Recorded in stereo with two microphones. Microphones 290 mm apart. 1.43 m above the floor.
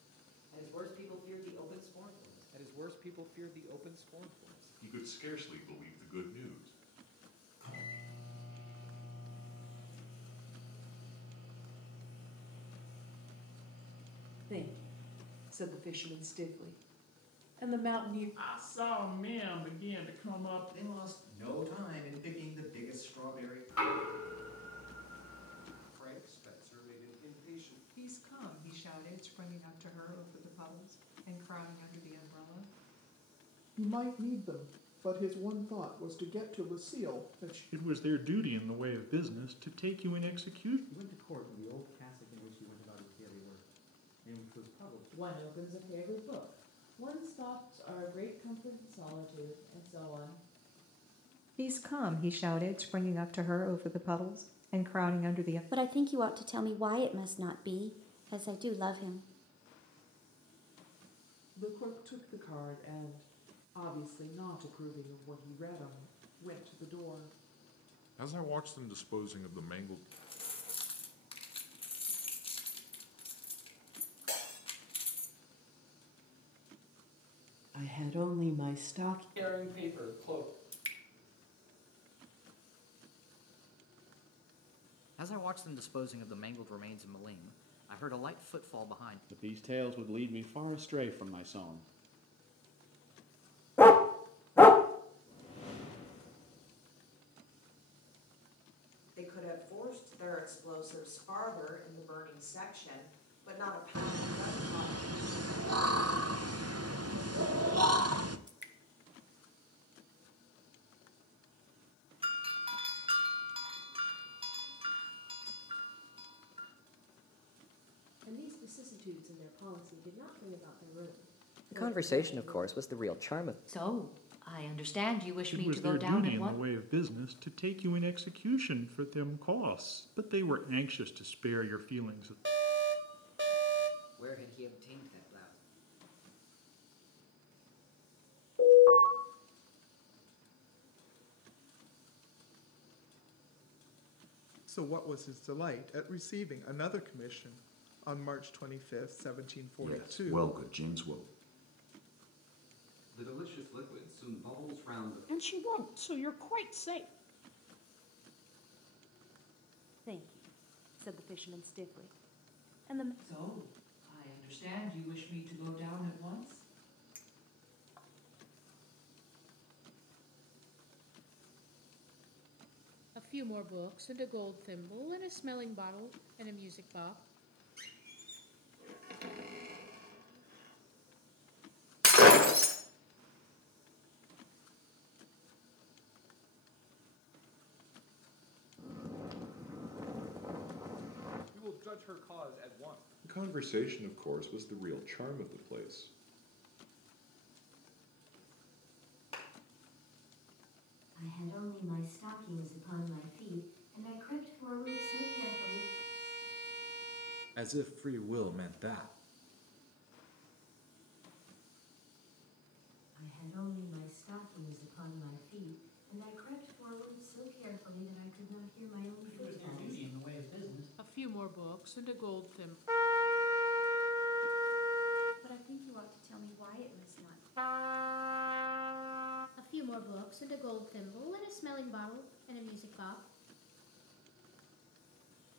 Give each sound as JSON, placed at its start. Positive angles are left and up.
{"t": 0.5, "sound": "a man speaking", "side_deg": 80, "distance_m": 4.5}
{"t": 2.5, "sound": "a man speaking", "side_deg": -35, "distance_m": 1.2}
{"t": 4.8, "sound": "a man speaking", "side_deg": 70, "distance_m": 2.5}
{"t": 7.6, "sound": "a microwave", "side_deg": 50, "distance_m": 4.0}
{"t": 14.5, "sound": "a woman speaking", "side_deg": -30, "distance_m": 1.7}
{"t": 18.4, "sound": "a woman speaking", "side_deg": 45, "distance_m": 1.5}
{"t": 20.7, "sound": "a man speaking", "side_deg": 60, "distance_m": 4.5}
{"t": 23.7, "sound": "knocking", "side_deg": 75, "distance_m": 5.0}
{"t": 26.0, "sound": "a man speaking", "side_deg": 75, "distance_m": 3.0}
{"t": 28.0, "sound": "a woman speaking", "side_deg": 85, "distance_m": 1.8}
{"t": 33.8, "sound": "a woman speaking", "side_deg": -15, "distance_m": 1.1}
{"t": 37.7, "sound": "a man speaking", "side_deg": -60, "distance_m": 0.8}
{"t": 40.9, "sound": "a man speaking", "side_deg": 35, "distance_m": 1.3}
{"t": 45.1, "sound": "a woman speaking", "side_deg": 40, "distance_m": 1.4}
{"t": 51.6, "sound": "a woman speaking", "side_deg": -5, "distance_m": 0.7}
{"t": 55.7, "sound": "a woman speaking", "side_deg": -15, "distance_m": 0.7}
{"t": 61.6, "sound": "a woman speaking", "side_deg": 50, "distance_m": 1.3}
{"t": 68.2, "sound": "a man speaking", "side_deg": 55, "distance_m": 0.6}
{"t": 70.1, "sound": "keys jangling", "side_deg": 20, "distance_m": 1.0}
{"t": 74.3, "sound": "breaking glass", "side_deg": 80, "distance_m": 5.5}
{"t": 77.7, "sound": "a woman speaking", "side_deg": -25, "distance_m": 1.0}
{"t": 79.4, "sound": "tearing paper", "side_deg": -75, "distance_m": 3.0}
{"t": 80.7, "sound": "dripping", "side_deg": -45, "distance_m": 1.0}
{"t": 85.2, "sound": "a man speaking", "side_deg": 60, "distance_m": 0.6}
{"t": 89.3, "sound": "a man speaking", "side_deg": -25, "distance_m": 0.5}
{"t": 93.8, "sound": "a dog barking", "side_deg": 5, "distance_m": 0.8}
{"t": 95.3, "sound": "a whoosh", "side_deg": 25, "distance_m": 3.0}
{"t": 99.2, "sound": "a woman speaking", "side_deg": 75, "distance_m": 4.5}
{"t": 104.0, "sound": "laughter", "side_deg": -55, "distance_m": 0.7}
{"t": 108.5, "sound": "dripping", "side_deg": -40, "distance_m": 0.8}
{"t": 112.2, "sound": "a doorbell", "side_deg": -20, "distance_m": 0.6}
{"t": 118.3, "sound": "a woman speaking", "side_deg": -35, "distance_m": 1.4}
{"t": 121.7, "sound": "a man speaking", "side_deg": 10, "distance_m": 0.5}
{"t": 123.7, "sound": "a woman speaking", "side_deg": 5, "distance_m": 1.3}
{"t": 125.5, "sound": "a man speaking", "side_deg": -65, "distance_m": 0.6}
{"t": 132.4, "sound": "an alarm", "side_deg": -40, "distance_m": 0.8}
{"t": 134.2, "sound": "a man speaking", "side_deg": 65, "distance_m": 1.6}
{"t": 138.6, "sound": "an alarm", "side_deg": 80, "distance_m": 4.5}
{"t": 144.7, "sound": "a woman speaking", "side_deg": 50, "distance_m": 0.6}
{"t": 149.8, "sound": "a man speaking", "side_deg": -70, "distance_m": 0.8}
{"t": 153.1, "sound": "a man speaking", "side_deg": 85, "distance_m": 5.5}
{"t": 155.3, "sound": "a woman speaking", "side_deg": 20, "distance_m": 0.6}
{"t": 160.1, "sound": "a woman speaking", "side_deg": -5, "distance_m": 0.6}
{"t": 163.2, "sound": "a woman speaking", "side_deg": 50, "distance_m": 4.0}
{"t": 167.2, "sound": "a clink", "side_deg": -5, "distance_m": 0.9}
{"t": 173.2, "sound": "a woman speaking", "side_deg": -35, "distance_m": 0.5}
{"t": 177.8, "sound": "a squeak", "side_deg": -35, "distance_m": 1.0}
{"t": 182.0, "sound": "breaking glass", "side_deg": -50, "distance_m": 1.5}
{"t": 188.8, "sound": "snoring", "side_deg": -10, "distance_m": 0.8}
{"t": 191.5, "sound": "a man speaking", "side_deg": -10, "distance_m": 1.3}
{"t": 193.2, "sound": "a man speaking", "side_deg": -35, "distance_m": 1.0}
{"t": 199.3, "sound": "a clap", "side_deg": 20, "distance_m": 2.5}
{"t": 201.2, "sound": "a woman speaking", "side_deg": 90, "distance_m": 6.5}
{"t": 204.8, "sound": "a violin", "side_deg": -35, "distance_m": 0.7}
{"t": 207.6, "sound": "a man speaking", "side_deg": -45, "distance_m": 0.8}
{"t": 213.2, "sound": "a woman speaking", "side_deg": 65, "distance_m": 4.5}
{"t": 219.3, "sound": "a man speaking", "side_deg": 80, "distance_m": 6.0}
{"t": 221.0, "sound": "a woman speaking", "side_deg": 70, "distance_m": 0.7}
{"t": 222.9, "sound": "a trumpet", "side_deg": -10, "distance_m": 1.0}
{"t": 225.4, "sound": "a woman speaking", "side_deg": 50, "distance_m": 2.0}
{"t": 227.6, "sound": "a trumpet", "side_deg": -20, "distance_m": 0.6}
{"t": 229.6, "sound": "a woman speaking", "side_deg": 45, "distance_m": 0.9}